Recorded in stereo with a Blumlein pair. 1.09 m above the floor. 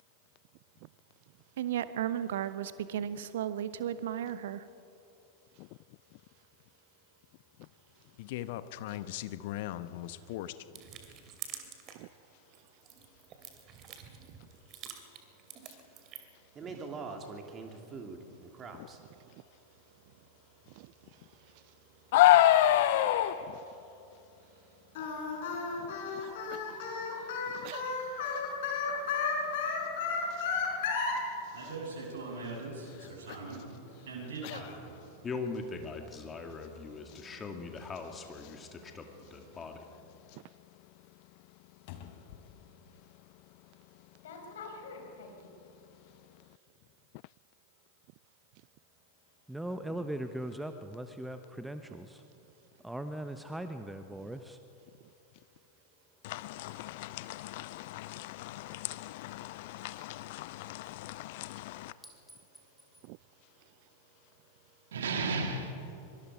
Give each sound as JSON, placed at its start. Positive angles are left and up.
{"t": 1.6, "sound": "a woman speaking", "azimuth_deg": -55, "distance_m": 0.9}
{"t": 8.2, "sound": "a man speaking", "azimuth_deg": 50, "distance_m": 1.0}
{"t": 10.8, "sound": "crushing", "azimuth_deg": -35, "distance_m": 2.5}
{"t": 16.6, "sound": "a man speaking", "azimuth_deg": -25, "distance_m": 3.0}
{"t": 22.1, "sound": "a scream", "azimuth_deg": 55, "distance_m": 0.7}
{"t": 24.9, "sound": "singing", "azimuth_deg": 55, "distance_m": 5.0}
{"t": 31.5, "sound": "a man speaking", "azimuth_deg": -60, "distance_m": 8.5}
{"t": 35.2, "sound": "a man speaking", "azimuth_deg": 20, "distance_m": 2.0}
{"t": 41.9, "sound": "a cupboard door", "azimuth_deg": 45, "distance_m": 2.5}
{"t": 44.2, "sound": "a woman speaking", "azimuth_deg": 60, "distance_m": 5.0}
{"t": 49.5, "sound": "a man speaking", "azimuth_deg": -5, "distance_m": 0.9}
{"t": 56.2, "sound": "frying", "azimuth_deg": 50, "distance_m": 0.6}
{"t": 62.0, "sound": "a clink", "azimuth_deg": -5, "distance_m": 2.5}
{"t": 64.9, "sound": "a door slam", "azimuth_deg": -65, "distance_m": 1.9}